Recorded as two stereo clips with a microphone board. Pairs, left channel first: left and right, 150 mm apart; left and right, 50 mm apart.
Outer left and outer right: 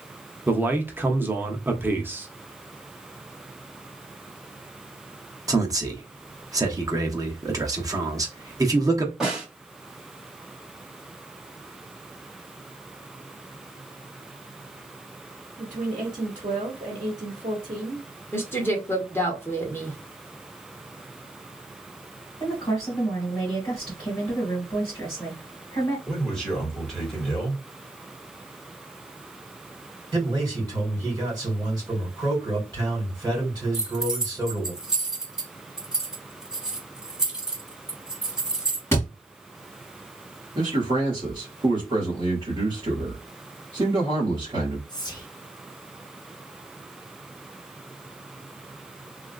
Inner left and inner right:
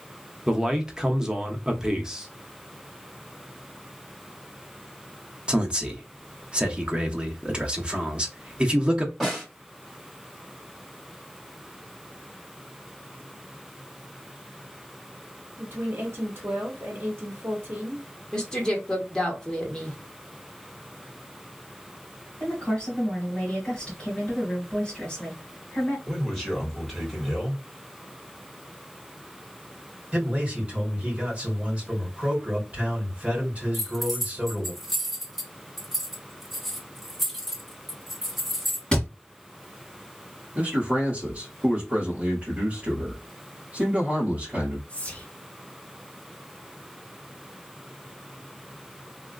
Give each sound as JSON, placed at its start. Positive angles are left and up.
{"t": 0.5, "sound": "a man speaking", "side_deg": -15, "distance_m": 0.6}
{"t": 5.5, "sound": "a man speaking", "side_deg": -25, "distance_m": 0.6}
{"t": 9.2, "sound": "a snare drum", "side_deg": -5, "distance_m": 1.9}
{"t": 15.6, "sound": "a woman speaking", "side_deg": -45, "distance_m": 1.2}
{"t": 18.3, "sound": "a woman speaking", "side_deg": 15, "distance_m": 1.4}
{"t": 22.4, "sound": "a woman speaking", "side_deg": 25, "distance_m": 1.8}
{"t": 26.1, "sound": "a man speaking", "side_deg": 5, "distance_m": 2.0}
{"t": 30.1, "sound": "a man speaking", "side_deg": -25, "distance_m": 2.5}
{"t": 33.7, "sound": "keys jangling", "side_deg": -5, "distance_m": 1.6}
{"t": 38.9, "sound": "a thud", "side_deg": 20, "distance_m": 1.9}
{"t": 40.5, "sound": "a man speaking", "side_deg": -35, "distance_m": 2.0}
{"t": 44.9, "sound": "whispering", "side_deg": 25, "distance_m": 0.8}